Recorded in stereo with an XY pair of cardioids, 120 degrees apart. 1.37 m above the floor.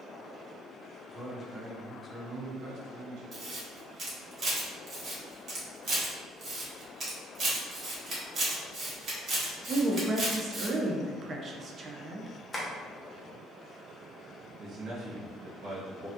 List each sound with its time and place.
1.1 s a man speaking: 5° left, 0.9 m; by 3.2 s 80° right, 0.7 m
3.3 s a camera shutter: 45° right, 1.2 m
9.7 s a woman speaking: 40° right, 0.5 m
12.5 s tapping: 20° left, 0.7 m
14.6 s a man speaking: 70° right, 1.3 m